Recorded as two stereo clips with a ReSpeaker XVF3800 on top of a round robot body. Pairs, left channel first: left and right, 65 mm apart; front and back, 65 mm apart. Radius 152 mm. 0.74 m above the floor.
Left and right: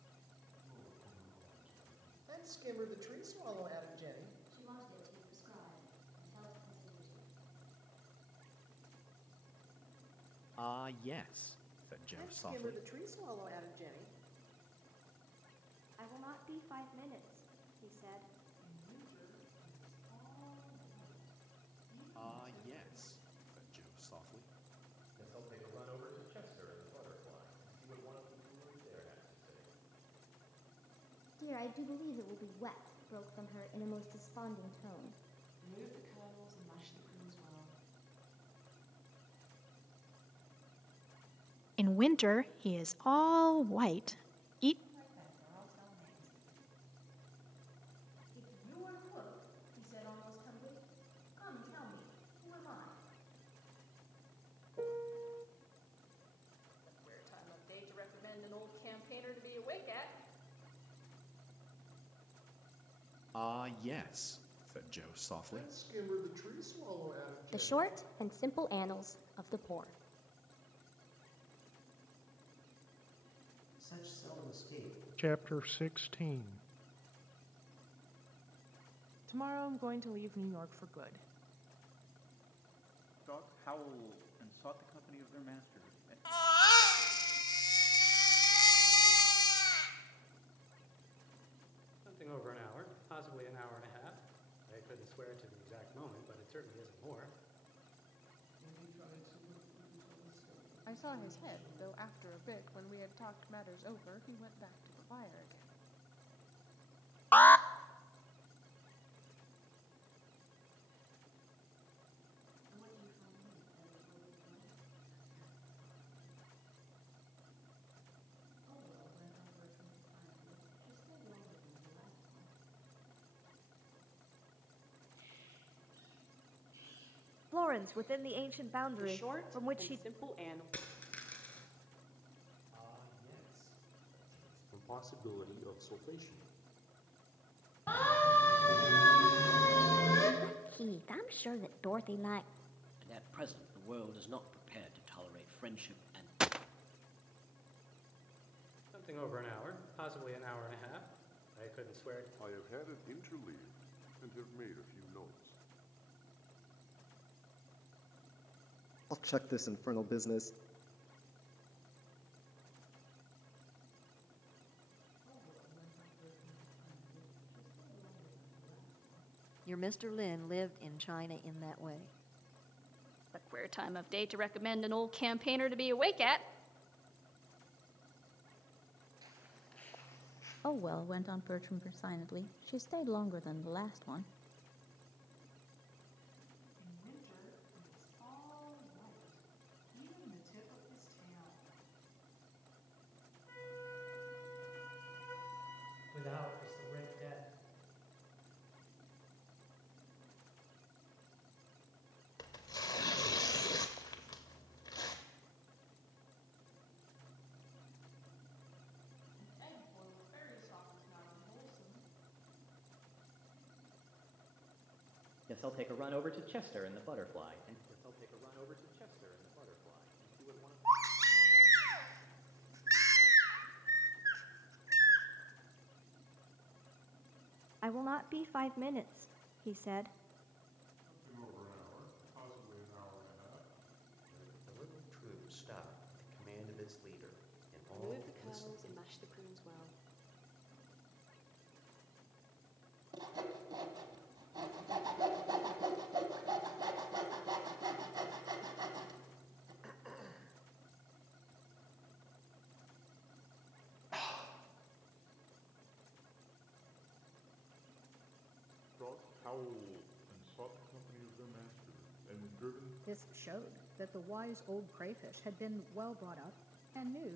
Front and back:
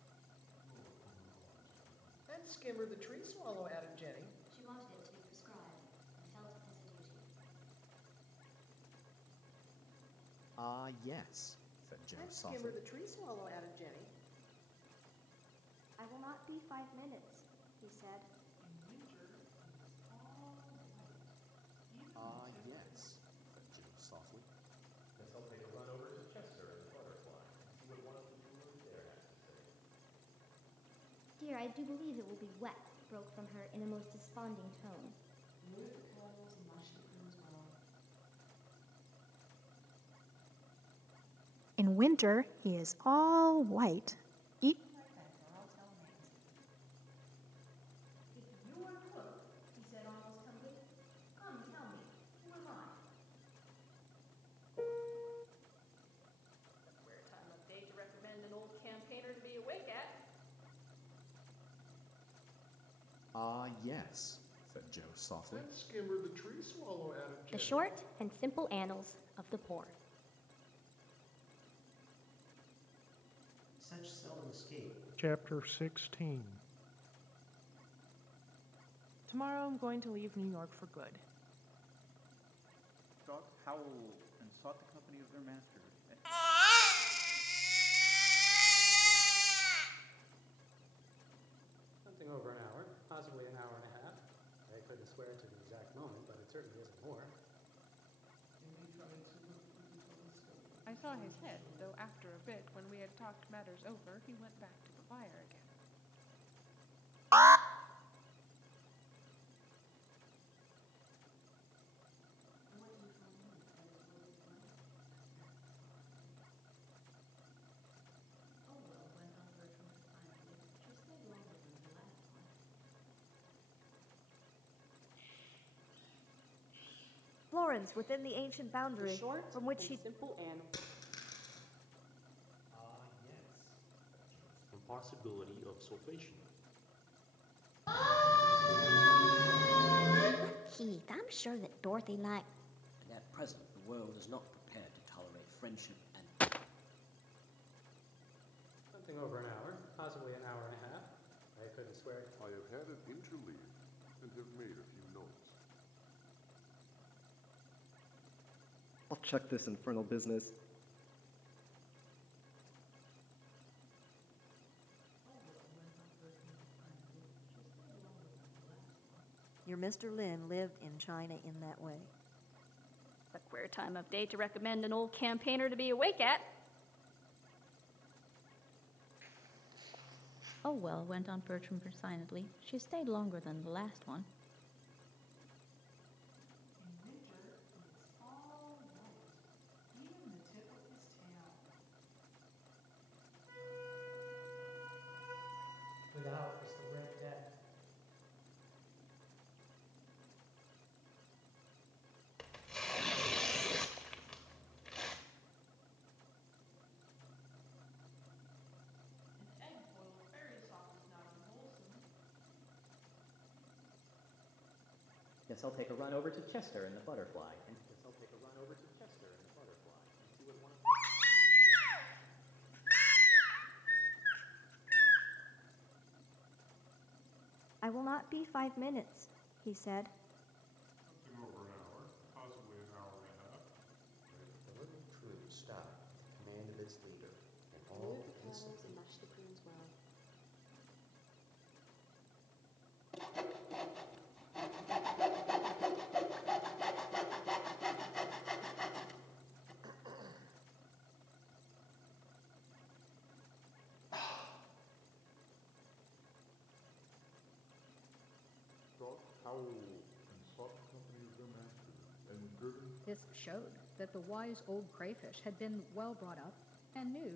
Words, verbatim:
And Skimmer the tree swallow, added Jenny. She wanted it to be prescribed and felt it was her duty. Ah, yes, said Joe and softly. And Skimmer the tree swallow, added Jenny. I will not be five minutes, he said. Ah, yes, said Joe softly. Guess I'll take a run over to Chester and the butterfly and see what one of the jewelers there has to say. Dear, I do believe it will be wet, broke from her in a most desponding tone. Remove the kernels and mash the creams well. In winter, he is all white. Eat. If you are cook, he said almost humbly, come tell me, who am I? That's a rare time of day to recommend an old campaigner to be awake at. Ah, yes, said Joe softly. And Skimmer the tree swallow, added Jenny. The short and simple annals of the poor. Such seldom escape. Chapter sixteen. Tomorrow I'm going to leave New York for good. Dogs howled and sought the company of their masters. Something over an hour, possibly an hour and a half. I couldn't swear to the exact moment, but it certainly isn't more. I saw his head, though after a bit, when we had talked matters over, he went back to the fire again. What do you find in it that is worth your while? Oh well, when I heard from her finally, she stayed longer than the last one. Florence, within the ancient boundary, the short from which she simple and ah yes, the possibility of sulfation. Keith, I'm sure that Dorothy liked. And at present, the world is not prepared to tolerate friendship and something over an hour, possibly an hour and a half. I couldn't swear. I have had an interleave and have made a few notes. I'll check this infernal business. Your Mister Lin lived in China in that way. A queer time of day to recommend an old campaigner to be awake at. Oh well, went on Bertram resignedly. She stayed longer than the last one. In winter, he is all white, even the tip of his tail. Without is the great dead. Guess I'll take a run over to Chester and the butterfly, and guess I'll take a run over to Chester and the butterfly, and see what one of them. I will not be five minutes, he said. Something over an hour, possibly an hour and a half. The little troop stopped at the command of its leader, and all remove the kernels and mash the prunes well. Howled and sought the company of their master, and when driven. This showed that the wise old crayfish had been well brought up and knew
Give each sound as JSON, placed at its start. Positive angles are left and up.
{"t": 0.6, "sound": "a man speaking", "azimuth_deg": -20, "distance_m": 7.0}
{"t": 2.3, "sound": "a man speaking", "azimuth_deg": -70, "distance_m": 3.5}
{"t": 4.5, "sound": "a woman speaking", "azimuth_deg": -85, "distance_m": 8.0}
{"t": 10.6, "sound": "a man speaking", "azimuth_deg": 25, "distance_m": 0.8}
{"t": 12.2, "sound": "a man speaking", "azimuth_deg": -45, "distance_m": 3.0}
{"t": 16.0, "sound": "a woman speaking", "azimuth_deg": -140, "distance_m": 2.5}
{"t": 18.6, "sound": "a woman speaking", "azimuth_deg": 80, "distance_m": 9.0}
{"t": 22.1, "sound": "a man speaking", "azimuth_deg": 175, "distance_m": 2.0}
{"t": 25.2, "sound": "a man speaking", "azimuth_deg": -35, "distance_m": 5.5}
{"t": 31.4, "sound": "a woman speaking", "azimuth_deg": 105, "distance_m": 1.8}
{"t": 35.6, "sound": "a woman speaking", "azimuth_deg": -5, "distance_m": 7.0}
{"t": 41.8, "sound": "a woman speaking", "azimuth_deg": 170, "distance_m": 0.5}
{"t": 44.8, "sound": "a woman speaking", "azimuth_deg": -135, "distance_m": 5.5}
{"t": 48.4, "sound": "a woman speaking", "azimuth_deg": 50, "distance_m": 5.5}
{"t": 54.8, "sound": "a piano", "azimuth_deg": -80, "distance_m": 0.8}
{"t": 56.9, "sound": "a woman speaking", "azimuth_deg": 55, "distance_m": 3.5}
{"t": 63.3, "sound": "a man speaking", "azimuth_deg": 0, "distance_m": 1.5}
{"t": 65.5, "sound": "a man speaking", "azimuth_deg": -70, "distance_m": 4.5}
{"t": 67.5, "sound": "a woman speaking", "azimuth_deg": 70, "distance_m": 1.0}
{"t": 73.8, "sound": "a man speaking", "azimuth_deg": 90, "distance_m": 8.0}
{"t": 75.2, "sound": "a man speaking", "azimuth_deg": 35, "distance_m": 0.5}
{"t": 79.3, "sound": "a woman speaking", "azimuth_deg": -130, "distance_m": 0.9}
{"t": 83.3, "sound": "a man speaking", "azimuth_deg": 140, "distance_m": 2.0}
{"t": 86.2, "sound": "a baby crying", "azimuth_deg": 90, "distance_m": 2.0}
{"t": 92.0, "sound": "a man speaking", "azimuth_deg": 165, "distance_m": 3.0}
{"t": 98.6, "sound": "a woman speaking", "azimuth_deg": -130, "distance_m": 4.0}
{"t": 100.9, "sound": "a woman speaking", "azimuth_deg": 70, "distance_m": 1.4}
{"t": 107.3, "sound": "an alarm", "azimuth_deg": 145, "distance_m": 0.9}
{"t": 112.7, "sound": "a woman speaking", "azimuth_deg": -35, "distance_m": 9.5}
{"t": 118.7, "sound": "a woman speaking", "azimuth_deg": -95, "distance_m": 9.5}
{"t": 125.2, "sound": "a bird", "azimuth_deg": -55, "distance_m": 8.0}
{"t": 127.5, "sound": "a woman speaking", "azimuth_deg": -40, "distance_m": 0.9}
{"t": 129.0, "sound": "a woman speaking", "azimuth_deg": 175, "distance_m": 2.5}
{"t": 130.7, "sound": "a dropped coin", "azimuth_deg": 25, "distance_m": 3.0}
{"t": 132.7, "sound": "a man speaking", "azimuth_deg": -55, "distance_m": 4.0}
{"t": 134.7, "sound": "a man speaking", "azimuth_deg": 80, "distance_m": 3.0}
{"t": 137.9, "sound": "a siren", "azimuth_deg": 30, "distance_m": 5.0}
{"t": 140.4, "sound": "a woman speaking", "azimuth_deg": 75, "distance_m": 1.1}
{"t": 143.0, "sound": "a man speaking", "azimuth_deg": -20, "distance_m": 2.0}
{"t": 146.4, "sound": "a gunshot", "azimuth_deg": -30, "distance_m": 0.7}
{"t": 148.9, "sound": "a man speaking", "azimuth_deg": 15, "distance_m": 3.5}
{"t": 152.4, "sound": "a man speaking", "azimuth_deg": 40, "distance_m": 1.9}
{"t": 159.1, "sound": "a man speaking", "azimuth_deg": 60, "distance_m": 1.0}
{"t": 165.2, "sound": "a woman speaking", "azimuth_deg": 90, "distance_m": 10.0}
{"t": 169.7, "sound": "a woman speaking", "azimuth_deg": 30, "distance_m": 0.7}
{"t": 173.3, "sound": "a woman speaking", "azimuth_deg": -25, "distance_m": 0.9}
{"t": 179.2, "sound": "footsteps", "azimuth_deg": -130, "distance_m": 0.7}
{"t": 180.6, "sound": "a woman speaking", "azimuth_deg": 80, "distance_m": 0.7}
{"t": 186.8, "sound": "a woman speaking", "azimuth_deg": 50, "distance_m": 6.5}
{"t": 193.5, "sound": "a flute", "azimuth_deg": 140, "distance_m": 8.0}
{"t": 196.1, "sound": "a man speaking", "azimuth_deg": -165, "distance_m": 4.0}
{"t": 202.4, "sound": "tearing paper", "azimuth_deg": 85, "distance_m": 0.6}
{"t": 209.4, "sound": "a woman speaking", "azimuth_deg": 75, "distance_m": 7.5}
{"t": 215.5, "sound": "a man speaking", "azimuth_deg": -30, "distance_m": 1.9}
{"t": 217.9, "sound": "a man speaking", "azimuth_deg": -30, "distance_m": 2.5}
{"t": 220.8, "sound": "a baby crying", "azimuth_deg": -55, "distance_m": 1.9}
{"t": 227.8, "sound": "a woman speaking", "azimuth_deg": -40, "distance_m": 0.9}
{"t": 231.1, "sound": "a man speaking", "azimuth_deg": -105, "distance_m": 7.0}
{"t": 234.7, "sound": "a man speaking", "azimuth_deg": -175, "distance_m": 3.5}
{"t": 237.9, "sound": "a woman speaking", "azimuth_deg": 0, "distance_m": 2.5}
{"t": 243.1, "sound": "sawing", "azimuth_deg": -85, "distance_m": 2.5}
{"t": 249.8, "sound": "throat clearing", "azimuth_deg": -170, "distance_m": 1.3}
{"t": 254.1, "sound": "breathing", "azimuth_deg": 0, "distance_m": 7.5}
{"t": 259.0, "sound": "a man speaking", "azimuth_deg": -15, "distance_m": 2.0}
{"t": 263.1, "sound": "a woman speaking", "azimuth_deg": -65, "distance_m": 1.2}